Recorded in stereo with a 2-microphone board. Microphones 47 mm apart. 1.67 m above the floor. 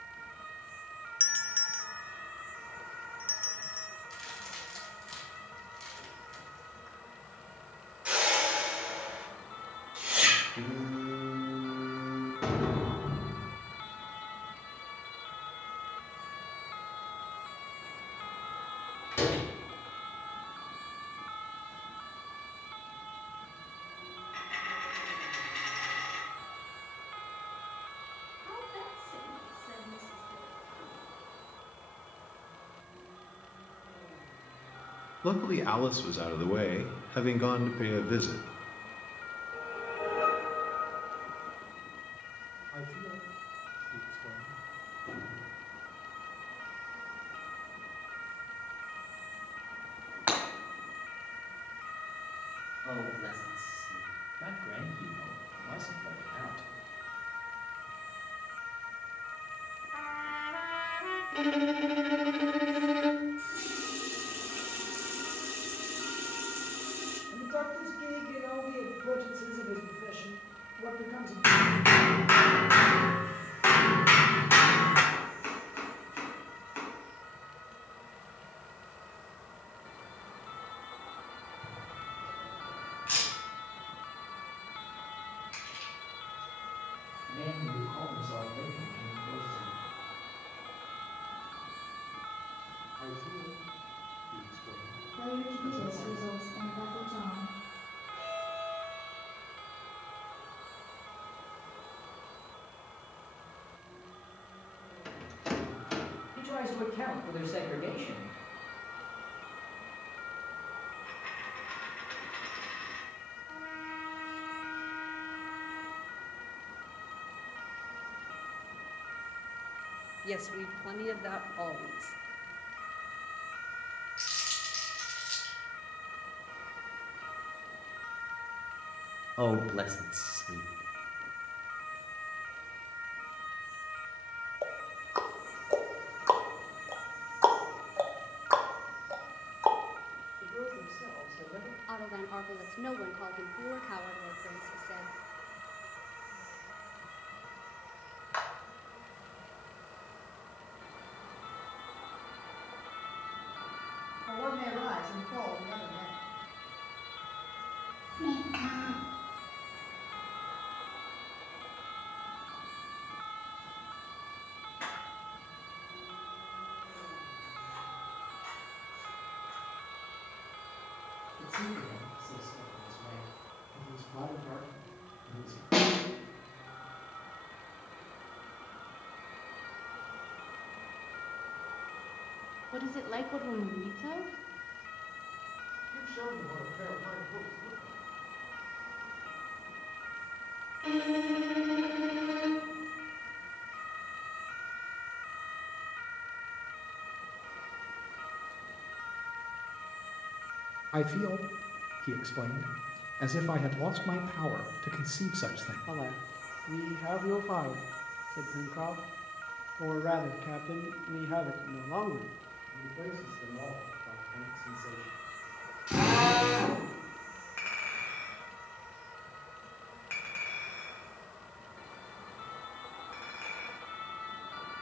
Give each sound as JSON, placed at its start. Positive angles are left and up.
{"t": 1.2, "sound": "a doorbell", "side_deg": 50, "distance_m": 0.5}
{"t": 4.1, "sound": "a crack", "side_deg": 10, "distance_m": 2.5}
{"t": 8.1, "sound": "a whoosh", "side_deg": -25, "distance_m": 1.4}
{"t": 10.5, "sound": "singing", "side_deg": 5, "distance_m": 1.8}
{"t": 12.4, "sound": "an explosion", "side_deg": 5, "distance_m": 1.3}
{"t": 19.1, "sound": "a door slam", "side_deg": 70, "distance_m": 2.5}
{"t": 24.3, "sound": "a dropped coin", "side_deg": 20, "distance_m": 2.5}
{"t": 28.4, "sound": "a woman speaking", "side_deg": -55, "distance_m": 2.0}
{"t": 35.2, "sound": "a man speaking", "side_deg": 40, "distance_m": 0.6}
{"t": 39.5, "sound": "a whoosh", "side_deg": 25, "distance_m": 2.5}
{"t": 42.7, "sound": "a man speaking", "side_deg": 50, "distance_m": 1.3}
{"t": 45.1, "sound": "a squeak", "side_deg": 70, "distance_m": 2.0}
{"t": 50.3, "sound": "breaking glass", "side_deg": -40, "distance_m": 1.7}
{"t": 52.8, "sound": "a man speaking", "side_deg": 80, "distance_m": 2.5}
{"t": 54.4, "sound": "a man speaking", "side_deg": -10, "distance_m": 1.3}
{"t": 59.9, "sound": "a trumpet", "side_deg": 25, "distance_m": 0.8}
{"t": 61.3, "sound": "a violin", "side_deg": -15, "distance_m": 0.7}
{"t": 63.4, "sound": "a running tap", "side_deg": -60, "distance_m": 1.2}
{"t": 67.3, "sound": "a man speaking", "side_deg": 55, "distance_m": 3.0}
{"t": 71.4, "sound": "hammering", "side_deg": 55, "distance_m": 1.2}
{"t": 75.1, "sound": "chopping", "side_deg": 55, "distance_m": 2.5}
{"t": 81.6, "sound": "a camera shutter", "side_deg": 40, "distance_m": 4.0}
{"t": 85.5, "sound": "crushing", "side_deg": 35, "distance_m": 3.0}
{"t": 87.3, "sound": "a man speaking", "side_deg": 35, "distance_m": 2.5}
{"t": 93.0, "sound": "a man speaking", "side_deg": -60, "distance_m": 1.2}
{"t": 95.2, "sound": "a woman speaking", "side_deg": 75, "distance_m": 2.5}
{"t": 98.1, "sound": "a violin", "side_deg": 85, "distance_m": 3.5}
{"t": 105.0, "sound": "a rattle", "side_deg": 10, "distance_m": 1.0}
{"t": 106.4, "sound": "a man speaking", "side_deg": 50, "distance_m": 2.5}
{"t": 111.0, "sound": "a dropped coin", "side_deg": 30, "distance_m": 1.5}
{"t": 113.5, "sound": "a trumpet", "side_deg": 55, "distance_m": 4.5}
{"t": 120.2, "sound": "a woman speaking", "side_deg": -5, "distance_m": 0.5}
{"t": 124.2, "sound": "crumpling", "side_deg": 25, "distance_m": 3.0}
{"t": 129.4, "sound": "a man speaking", "side_deg": -25, "distance_m": 0.6}
{"t": 134.6, "sound": "ticking", "side_deg": -70, "distance_m": 0.6}
{"t": 140.4, "sound": "a woman speaking", "side_deg": 80, "distance_m": 4.5}
{"t": 141.9, "sound": "a woman speaking", "side_deg": 20, "distance_m": 0.6}
{"t": 148.3, "sound": "a clap", "side_deg": 40, "distance_m": 1.2}
{"t": 154.3, "sound": "a woman speaking", "side_deg": -15, "distance_m": 2.0}
{"t": 158.1, "sound": "a child speaking", "side_deg": -35, "distance_m": 0.8}
{"t": 164.8, "sound": "a camera shutter", "side_deg": 50, "distance_m": 4.0}
{"t": 171.4, "sound": "a man speaking", "side_deg": 25, "distance_m": 3.0}
{"t": 175.7, "sound": "a snare drum", "side_deg": 10, "distance_m": 2.0}
{"t": 182.7, "sound": "a woman speaking", "side_deg": 25, "distance_m": 0.6}
{"t": 185.9, "sound": "a man speaking", "side_deg": 35, "distance_m": 3.0}
{"t": 190.8, "sound": "a violin", "side_deg": -35, "distance_m": 1.8}
{"t": 200.9, "sound": "a man speaking", "side_deg": 10, "distance_m": 0.6}
{"t": 205.9, "sound": "a man speaking", "side_deg": 40, "distance_m": 0.6}
{"t": 212.7, "sound": "a man speaking", "side_deg": 65, "distance_m": 4.5}
{"t": 215.9, "sound": "a drill", "side_deg": -25, "distance_m": 2.0}
{"t": 217.6, "sound": "a clink", "side_deg": 55, "distance_m": 1.6}